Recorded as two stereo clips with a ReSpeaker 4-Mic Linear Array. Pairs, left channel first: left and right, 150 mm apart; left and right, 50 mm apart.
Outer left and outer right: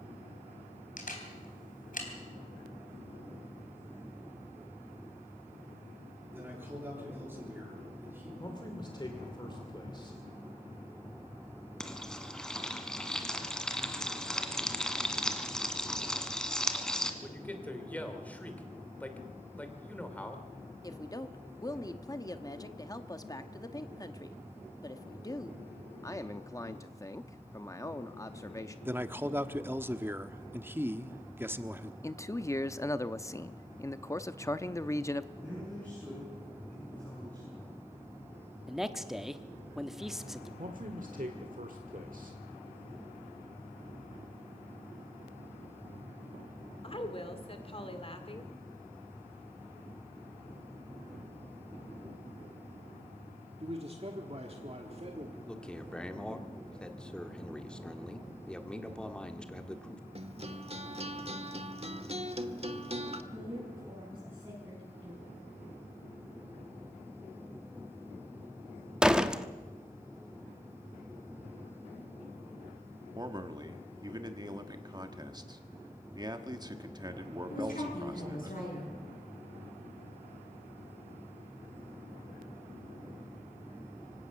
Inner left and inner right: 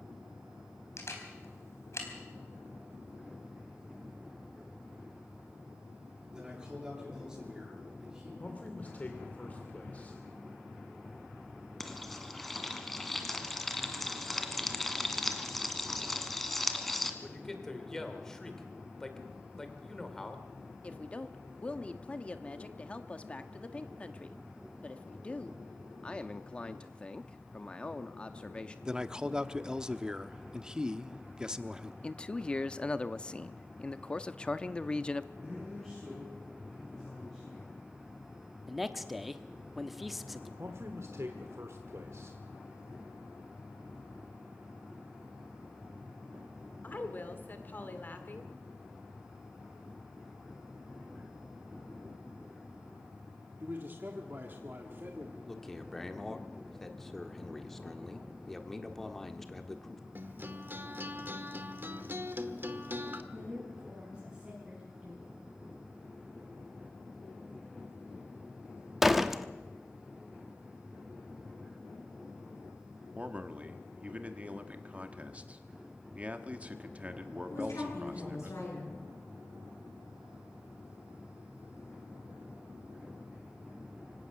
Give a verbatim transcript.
Then I called out to Elsevier, and he... Humphrey was taken first place. When you get there, yell, shriek, like, like you know how. If we don't, we'll need plenty of magic to help us back to the Pink Country. But if we do... I am inclined to think, from my own observation... Then I called out to Elsevier, and he, guessing what... In two years, another was seen. In the course of charting the region of... The next day, when the feast... Humphrey was taken first place. I will, said Polly, laughing. He was discovered by a squad of Federal... Look here, Barrymore, said Sir Henry sternly. We have made up our minds to have the truth. Formerly, even in the Olympic contests, the athletes who contended wore belts across their belly.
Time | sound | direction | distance
1.0 | a camera shutter | 65° left (ahead or behind) | 3.5 m
6.3 | a man speaking | 15° right (ahead or behind) | 10 m
8.4 | a man speaking | 30° left (ahead or behind) | 2.5 m
11.8 | frying | 5° left (ahead or behind) | 1.7 m
17.2 | a man speaking | 10° left (ahead or behind) | 2.5 m
20.8 | a woman speaking | 25° left (ahead or behind) | 1.0 m
26.0 | a man speaking | 20° left (ahead or behind) | 0.7 m
28.9 | a man speaking | 15° right (ahead or behind) | 0.8 m
32.0 | a man speaking | 20° left (ahead or behind) | 0.6 m
35.4 | a man speaking | 10° left (ahead or behind) | 7 m
38.7 | a man speaking | centre (ahead or behind) | 1.1 m
40.6 | a man speaking | 65° right (ahead or behind) | 1.4 m
46.8 | a woman speaking | 40° left (ahead or behind) | 1.9 m
53.6 | a man speaking | 40° right (ahead or behind) | 1.5 m
55.5 | a man speaking | 5° left (ahead or behind) | 1.6 m
60.1 | a guitar | 45° right (ahead or behind) | 1.2 m
63.3 | a woman speaking | 15° right (ahead or behind) | 6.5 m
69.0 | a door slam | 5° right (ahead or behind) | 0.8 m
73.2 | a man speaking | 25° right (ahead or behind) | 1.4 m
77.5 | a woman speaking | 65° left (ahead or behind) | 7.5 m